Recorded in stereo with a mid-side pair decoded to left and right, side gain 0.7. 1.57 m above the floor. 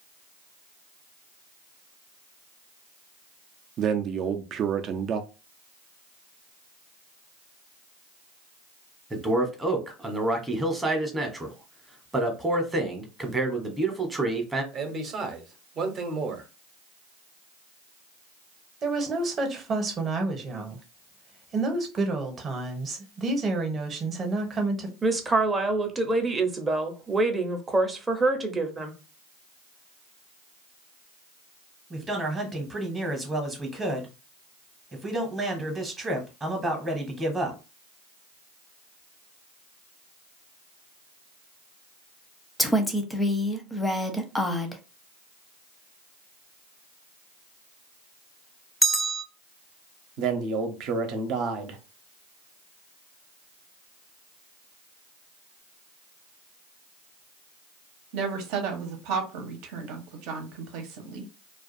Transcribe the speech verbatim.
Then the old Puritan doll. The dwarfed oak on the rocky hillside is natural, but a poor thing compared with the beautiful tree found... And besides, one thing more. There was no such fuss when I was young. In those good old times, these airy notions had not come into... Miss Carlyle looked at Lady Isabel, waiting, of course, for her to give them. We've done our hunting pretty near as well as we could. If we don't land her this trip, I'm about ready to give up. Twenty-three red odd. Then the old Puritan died. Never said I was a pauper, returned Uncle John complacently.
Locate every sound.
3.8 s a man speaking: 40° right, 0.5 m
9.1 s a man speaking: 15° right, 0.9 m
14.7 s a man speaking: 40° right, 0.9 m
18.8 s a woman speaking: 35° right, 1.0 m
25.0 s a woman speaking: 20° right, 0.7 m
31.9 s a man speaking: 20° right, 1.0 m
42.6 s a woman speaking: 5° left, 0.7 m
48.8 s a bell: 5° right, 0.6 m
50.2 s a man speaking: 55° right, 0.9 m
58.1 s a woman speaking: 70° right, 0.9 m